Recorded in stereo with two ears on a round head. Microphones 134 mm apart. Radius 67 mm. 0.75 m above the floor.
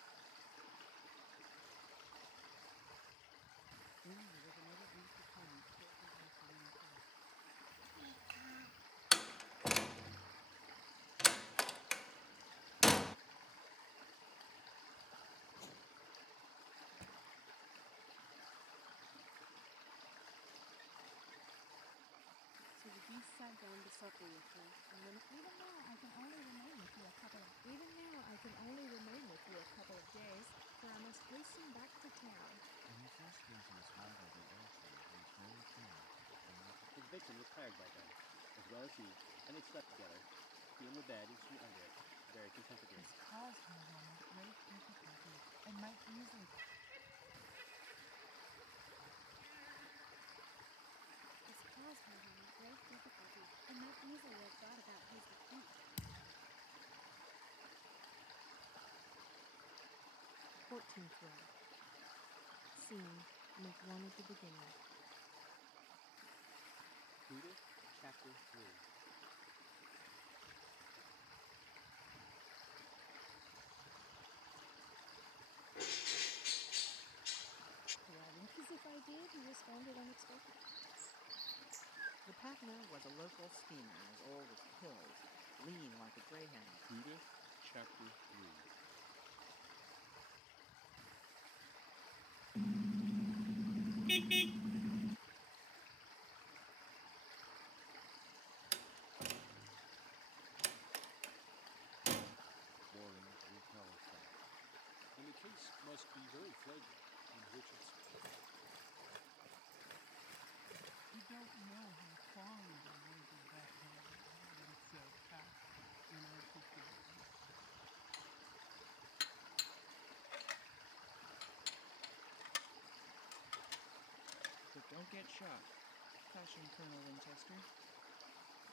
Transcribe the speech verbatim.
Mm, there's another beautiful pond. So the geese sat down to supper with her, and then even now I can only remain with you a couple of even now I can only remain with you a couple of days, for I must hasten back to town. When he first came to his father the altar, he was very clean. His victim was tired by then, as well as he, and they slept together, he in the bed and she under it, very contentedly. This caused her woman great difficulty, and might easily This caused her woman great difficulty, and might easily have brought about his defeat. Fourteenth row. Scene, make one at the beginning. Judith, chapter three. Well, because if I did, he responded unexpectedly. The Patna was a local steamer as old as the hills, lean like a greyhound. Judith, chapter three. And the case must be very flagrant, in which it's... You don't know how fond I was of that man, and so fast and articulate. But don't get shot, cautioned Colonel Winchester.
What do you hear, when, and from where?
4.0 s a man speaking: 50° left (ahead or behind)
7.7 s a child speaking: 70° right (ahead or behind)
9.1 s a door slam: centre (ahead or behind)
15.6 s a whoosh: 20° left (ahead or behind)
17.0 s a drawer: 70° right (ahead or behind)
22.8 s a woman speaking: 30° right (ahead or behind)
25.3 s a woman speaking: 45° left (ahead or behind)
27.6 s a woman speaking: 50° left (ahead or behind)
32.9 s a man speaking: 30° right (ahead or behind)
37.0 s a man speaking: 15° left (ahead or behind)
43.0 s a woman speaking: 10° right (ahead or behind)
46.6 s laughter: 15° right (ahead or behind)
51.5 s a woman speaking: 55° right (ahead or behind)
56.0 s a thud: 55° left (ahead or behind)
60.7 s a woman speaking: 10° left (ahead or behind)
67.3 s a man speaking: 5° left (ahead or behind)
75.8 s a bird: 70° left (ahead or behind)
78.1 s a woman speaking: 30° left (ahead or behind)
80.6 s a bird: 25° right (ahead or behind)
82.3 s a man speaking: 10° left (ahead or behind)
86.9 s a man speaking: 45° right (ahead or behind)
92.5 s a car horn: centre (ahead or behind)
98.7 s a door slam: 45° right (ahead or behind)
102.9 s a man speaking: 10° right (ahead or behind)
105.2 s a man speaking: 35° left (ahead or behind)
108.0 s a rattle: 75° right (ahead or behind)
111.1 s a woman speaking: 10° left (ahead or behind)
118.1 s dishes clattering: 70° left (ahead or behind)
124.7 s a woman speaking: 50° left (ahead or behind)